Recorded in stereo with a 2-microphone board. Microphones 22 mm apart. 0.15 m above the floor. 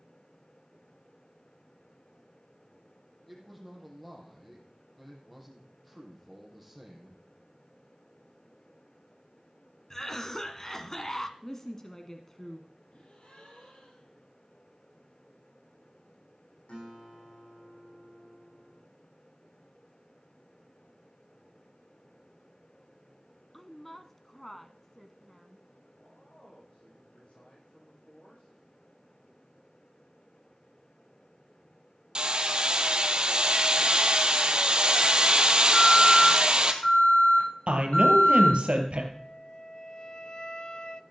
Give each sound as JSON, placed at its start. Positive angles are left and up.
{"t": 3.3, "sound": "a man speaking", "side_deg": 5, "distance_m": 4.5}
{"t": 9.9, "sound": "a cough", "side_deg": 25, "distance_m": 1.2}
{"t": 11.4, "sound": "a woman speaking", "side_deg": 25, "distance_m": 1.1}
{"t": 12.9, "sound": "a gasp", "side_deg": 70, "distance_m": 4.5}
{"t": 16.7, "sound": "a guitar", "side_deg": 55, "distance_m": 6.0}
{"t": 23.5, "sound": "a woman speaking", "side_deg": 20, "distance_m": 1.0}
{"t": 25.9, "sound": "a man speaking", "side_deg": 75, "distance_m": 9.0}
{"t": 32.1, "sound": "hammering", "side_deg": -40, "distance_m": 1.6}
{"t": 35.7, "sound": "an alarm", "side_deg": 75, "distance_m": 8.0}
{"t": 37.7, "sound": "a woman speaking", "side_deg": -65, "distance_m": 3.5}
{"t": 39.1, "sound": "a flute", "side_deg": 40, "distance_m": 0.5}